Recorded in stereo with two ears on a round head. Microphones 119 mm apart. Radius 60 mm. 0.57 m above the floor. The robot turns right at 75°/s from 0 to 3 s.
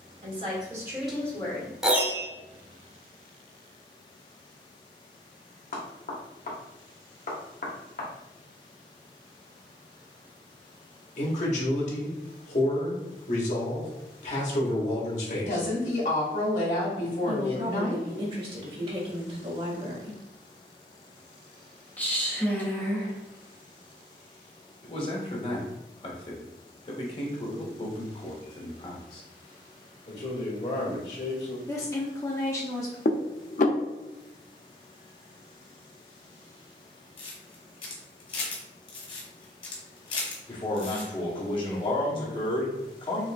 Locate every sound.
0.2 s a woman speaking: 70° right, 1.8 m; by 1.7 s 45° left, 1.8 m
1.8 s a piano: straight behind, 0.8 m; by 2.3 s 145° right, 0.8 m
5.7 s knocking: 70° left (ahead or behind), 1.4 m
11.2 s a man speaking: 60° left (ahead or behind), 1.6 m
15.5 s a woman speaking: 70° left (ahead or behind), 2 m
17.3 s a woman speaking: 40° right (ahead or behind), 1.8 m
22.0 s a woman speaking: 15° left (ahead or behind), 1.3 m
24.8 s a man speaking: 45° left (ahead or behind), 1.5 m
30.1 s a man speaking: 60° left (ahead or behind), 2 m
31.7 s a woman speaking: 25° left (ahead or behind), 1.0 m
33.0 s dishes clattering: 65° left (ahead or behind), 0.6 m
37.2 s a camera shutter: 45° left (ahead or behind), 1.9 m
40.5 s a man speaking: 40° left (ahead or behind), 1.5 m